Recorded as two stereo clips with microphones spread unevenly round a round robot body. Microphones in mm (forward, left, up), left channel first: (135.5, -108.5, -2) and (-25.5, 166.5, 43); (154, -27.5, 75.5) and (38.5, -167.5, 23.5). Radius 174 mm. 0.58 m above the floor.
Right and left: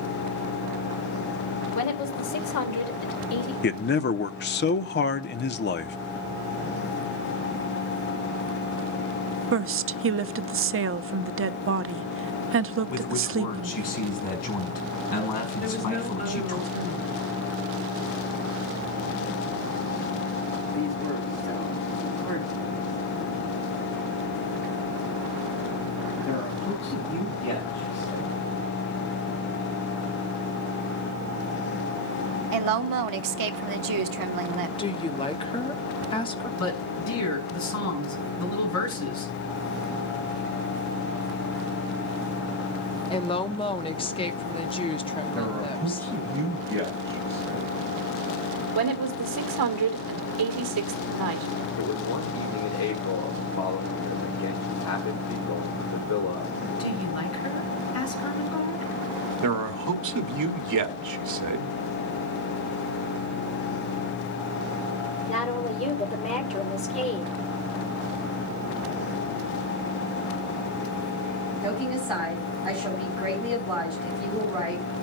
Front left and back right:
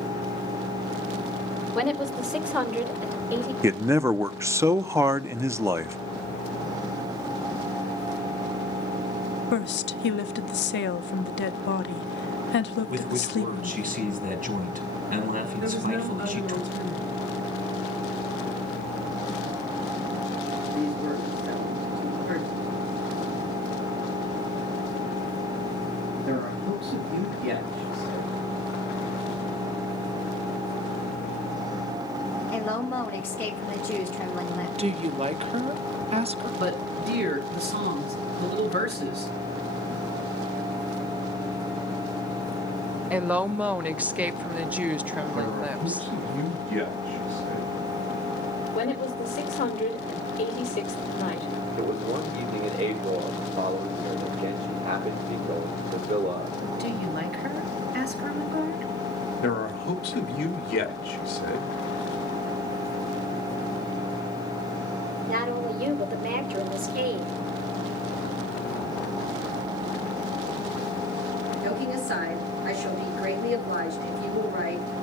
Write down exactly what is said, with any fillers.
When it was the six hundred eighty... He had never worked so hard in his life. First, he lifted the sail from the dead body and looked With at the sleeping. With which word she seized that joint, and laughing spitefully, she told him. There are hooks that you get, she said. A long moan escaped from the Jew's trembling lip. Do you like her? Ask her. But, dear, the songs, the little verses. A low moan escaped from the Jew's trembling lips. You get, she said. When it was the six hundred eighty-sixth night. It was one evening in April of the following year that Genji happened to be going to the villa. Do you like her? asked Ermengarde. There are hopes of you yet, she said. Not only you, but the master in this cave. Joking aside, I shall be greatly obliged if you will write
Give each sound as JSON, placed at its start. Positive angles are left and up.
{"t": 1.8, "sound": "a woman speaking", "azimuth_deg": -45, "distance_m": 2.5}
{"t": 3.6, "sound": "a man speaking", "azimuth_deg": -80, "distance_m": 0.7}
{"t": 9.5, "sound": "a woman speaking", "azimuth_deg": 75, "distance_m": 0.8}
{"t": 12.9, "sound": "a man speaking", "azimuth_deg": -95, "distance_m": 6.5}
{"t": 15.6, "sound": "a woman speaking", "azimuth_deg": -130, "distance_m": 8.5}
{"t": 20.7, "sound": "a man speaking", "azimuth_deg": -115, "distance_m": 8.5}
{"t": 26.2, "sound": "a man speaking", "azimuth_deg": -120, "distance_m": 10.0}
{"t": 32.5, "sound": "a woman speaking", "azimuth_deg": 140, "distance_m": 1.3}
{"t": 34.8, "sound": "a woman speaking", "azimuth_deg": -120, "distance_m": 1.0}
{"t": 36.6, "sound": "a man speaking", "azimuth_deg": -110, "distance_m": 7.0}
{"t": 43.1, "sound": "a woman speaking", "azimuth_deg": -95, "distance_m": 0.8}
{"t": 45.3, "sound": "a man speaking", "azimuth_deg": -145, "distance_m": 9.5}
{"t": 48.8, "sound": "a woman speaking", "azimuth_deg": 115, "distance_m": 2.5}
{"t": 51.8, "sound": "a man speaking", "azimuth_deg": -95, "distance_m": 2.5}
{"t": 56.8, "sound": "a woman speaking", "azimuth_deg": -110, "distance_m": 6.0}
{"t": 59.4, "sound": "a man speaking", "azimuth_deg": 100, "distance_m": 1.7}
{"t": 65.3, "sound": "a woman speaking", "azimuth_deg": -125, "distance_m": 2.5}
{"t": 71.6, "sound": "a woman speaking", "azimuth_deg": -150, "distance_m": 6.0}